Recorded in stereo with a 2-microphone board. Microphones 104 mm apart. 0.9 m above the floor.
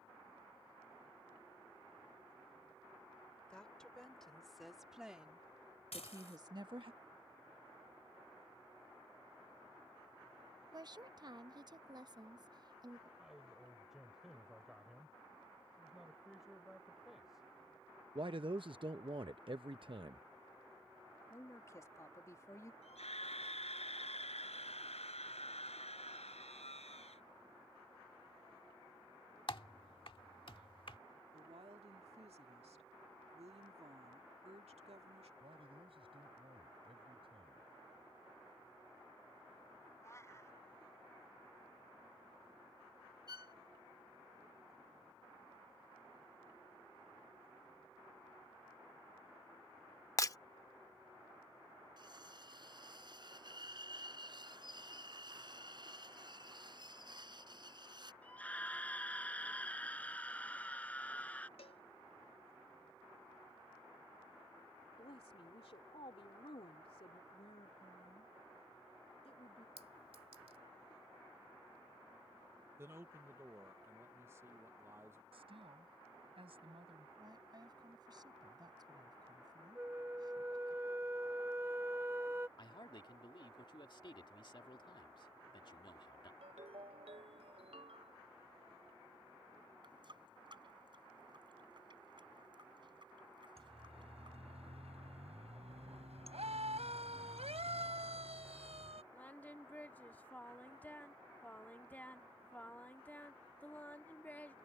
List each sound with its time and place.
3.5 s a woman speaking: 10° left (ahead or behind); by 6.9 s 55° right (ahead or behind)
5.9 s dishes clattering: 85° left
10.7 s a woman speaking: 40° right (ahead or behind)
13.2 s a man speaking: 5° right (ahead or behind)
18.1 s a man speaking: 50° right (ahead or behind)
21.3 s a woman speaking: 30° left (ahead or behind)
22.8 s a scream: 80° left
29.5 s typing on a keyboard: 55° left (ahead or behind)
31.3 s a woman speaking: 75° right (ahead or behind)
35.4 s a man speaking: 60° right (ahead or behind)
40.0 s a cat meowing: 25° left (ahead or behind)
43.3 s a violin: 40° right (ahead or behind)
50.2 s breaking glass: 30° left (ahead or behind)
52.0 s cutlery clinking: 45° right (ahead or behind)
58.2 s a scream: 15° left (ahead or behind)
61.6 s a cowbell: 75° left (ahead or behind)
65.0 s a woman speaking: 70° left (ahead or behind)
67.3 s a woman speaking: 65° left (ahead or behind)
69.8 s a clink: 70° right (ahead or behind)
72.8 s a man speaking: 25° right (ahead or behind)
75.3 s a woman speaking: 65° right (ahead or behind)
77.2 s a woman speaking: 40° right (ahead or behind)
79.8 s a flute: 25° right (ahead or behind)
82.6 s a man speaking: 50° left (ahead or behind)
86.4 s a ringtone: 75° right (ahead or behind)
89.8 s a running tap: 50° right (ahead or behind)
93.6 s a siren: 75° right (ahead or behind)
99.1 s singing: 15° left (ahead or behind)